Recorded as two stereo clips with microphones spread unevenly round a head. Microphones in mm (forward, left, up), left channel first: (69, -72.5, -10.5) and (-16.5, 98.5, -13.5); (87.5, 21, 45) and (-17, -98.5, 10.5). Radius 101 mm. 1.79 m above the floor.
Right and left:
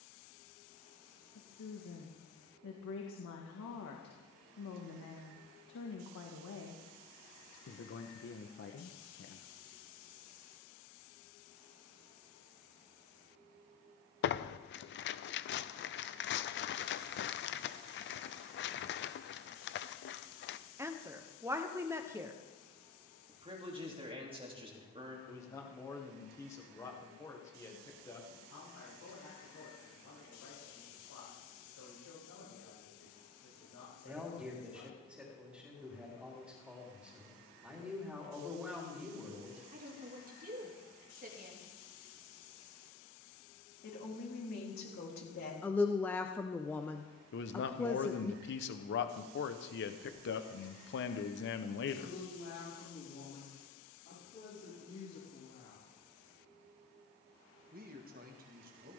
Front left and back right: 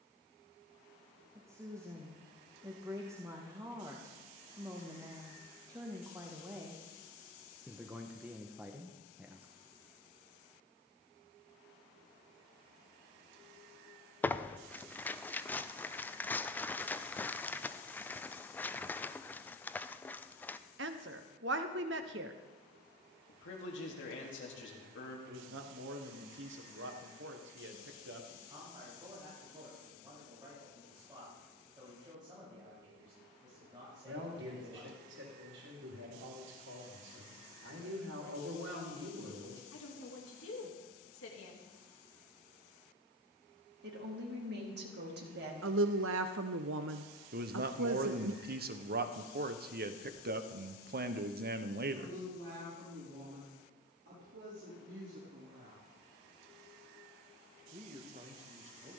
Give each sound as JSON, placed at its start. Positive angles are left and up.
{"t": 1.4, "sound": "a woman speaking", "azimuth_deg": -55, "distance_m": 1.8}
{"t": 7.7, "sound": "a man speaking", "azimuth_deg": -45, "distance_m": 1.2}
{"t": 14.2, "sound": "tearing paper", "azimuth_deg": -30, "distance_m": 0.7}
{"t": 20.8, "sound": "a woman speaking", "azimuth_deg": -165, "distance_m": 1.0}
{"t": 23.3, "sound": "a man speaking", "azimuth_deg": 55, "distance_m": 3.0}
{"t": 25.3, "sound": "a man speaking", "azimuth_deg": -140, "distance_m": 1.9}
{"t": 28.5, "sound": "a man speaking", "azimuth_deg": -65, "distance_m": 8.5}
{"t": 34.0, "sound": "a man speaking", "azimuth_deg": -160, "distance_m": 3.5}
{"t": 39.7, "sound": "a woman speaking", "azimuth_deg": 70, "distance_m": 3.0}
{"t": 43.8, "sound": "a woman speaking", "azimuth_deg": -110, "distance_m": 3.5}
{"t": 45.6, "sound": "a woman speaking", "azimuth_deg": -145, "distance_m": 0.6}
{"t": 47.3, "sound": "a man speaking", "azimuth_deg": -100, "distance_m": 1.0}
{"t": 51.9, "sound": "a woman speaking", "azimuth_deg": -115, "distance_m": 5.5}
{"t": 57.7, "sound": "a man speaking", "azimuth_deg": 165, "distance_m": 1.7}